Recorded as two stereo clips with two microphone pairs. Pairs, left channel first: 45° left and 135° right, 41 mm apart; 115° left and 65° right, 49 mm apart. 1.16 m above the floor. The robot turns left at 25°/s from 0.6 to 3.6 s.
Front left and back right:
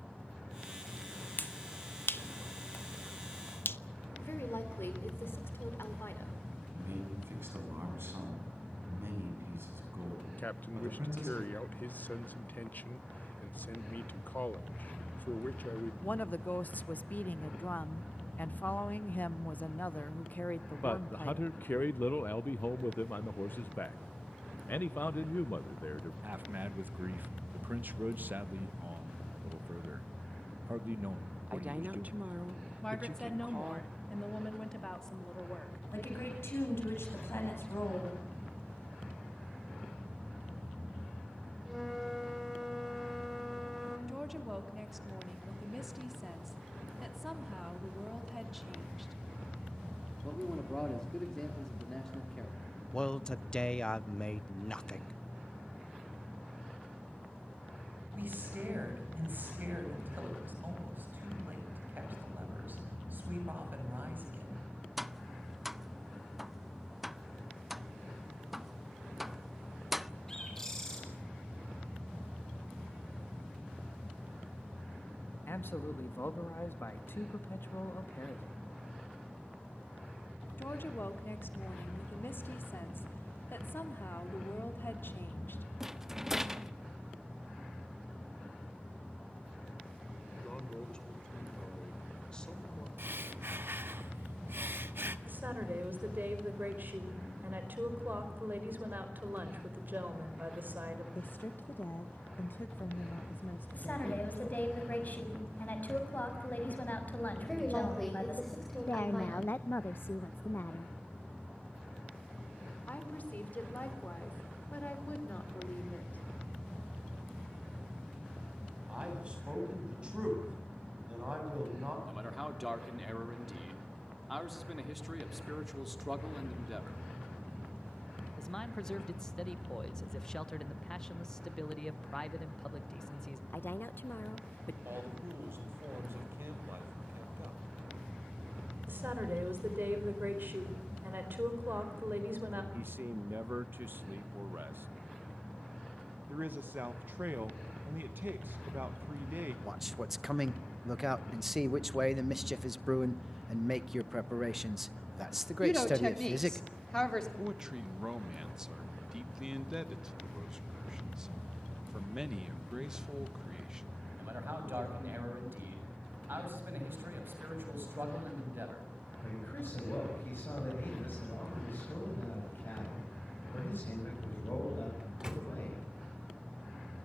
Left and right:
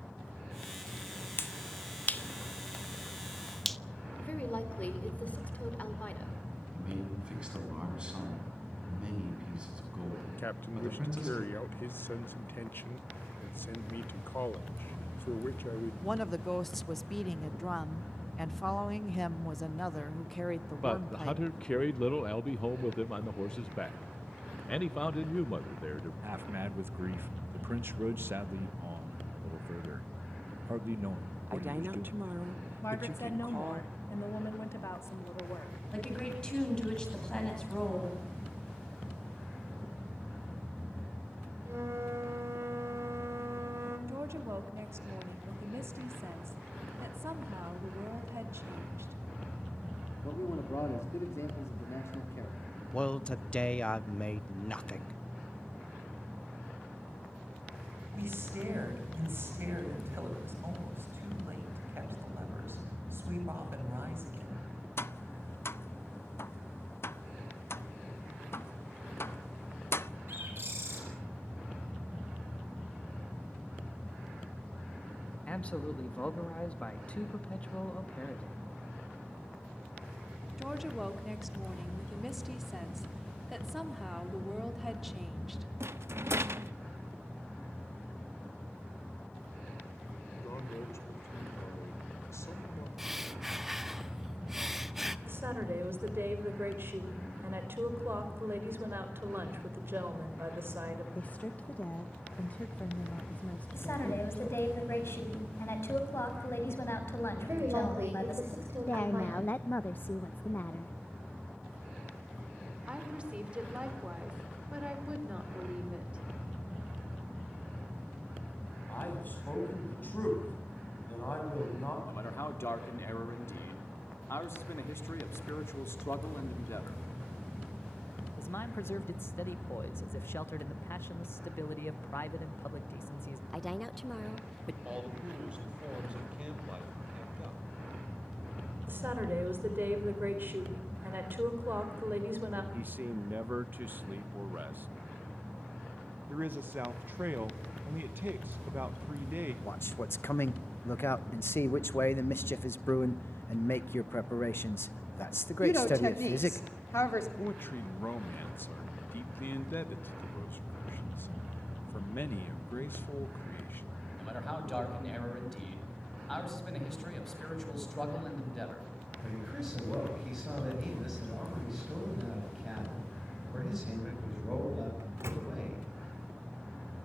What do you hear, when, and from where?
1.4 s a finger snap: 80° left, 0.8 m; by 3.8 s 25° left, 0.8 m
4.2 s a woman speaking: 60° left, 4.5 m
6.7 s a man speaking: 135° right, 8.5 m
10.4 s a man speaking: 80° left, 0.8 m
16.0 s a woman speaking: 30° left, 0.9 m
20.8 s a man speaking: 45° left, 0.6 m
26.2 s a man speaking: 100° right, 0.9 m
31.5 s a woman speaking: 90° right, 0.9 m
32.8 s a woman speaking: 120° left, 2.5 m
35.9 s a woman speaking: 40° left, 9.5 m
41.6 s a flute: 50° right, 4 m
44.1 s a woman speaking: 50° right, 3 m
50.2 s a man speaking: 120° left, 2.5 m
52.9 s a man speaking: 75° left, 0.7 m
58.1 s a woman speaking: 100° right, 7.5 m
65.0 s tapping: 140° left, 0.6 m
70.3 s a bird: 30° right, 9.5 m
75.5 s a man speaking: 50° left, 2 m
80.6 s a woman speaking: 20° left, 2.5 m
85.8 s a rattle: 55° right, 1.1 m
90.4 s a man speaking: 110° left, 3.5 m
93.0 s breathing: 145° right, 1.1 m
95.3 s a woman speaking: 100° right, 5.5 m
101.2 s a woman speaking: 60° left, 1.5 m
103.7 s a woman speaking: 90° left, 6 m
107.4 s a woman speaking: 40° right, 4 m
108.9 s a woman speaking: 70° left, 0.6 m
112.9 s a woman speaking: straight ahead, 4.5 m
118.9 s a man speaking: 165° left, 9 m
122.1 s a man speaking: 135° left, 3 m
128.4 s a man speaking: 115° left, 1.2 m
133.5 s a woman speaking: 25° left, 0.9 m
134.8 s a man speaking: 130° right, 5 m
138.9 s a woman speaking: 105° right, 3.5 m
142.7 s a man speaking: 110° right, 0.8 m
146.3 s a man speaking: 105° right, 1.1 m
149.6 s a man speaking: 140° left, 1.0 m
155.6 s a woman speaking: 120° left, 3 m
157.4 s a man speaking: 150° left, 1.3 m
164.2 s a man speaking: 165° right, 7 m
169.2 s a man speaking: 15° left, 7 m
175.0 s a microwave: 65° right, 3.5 m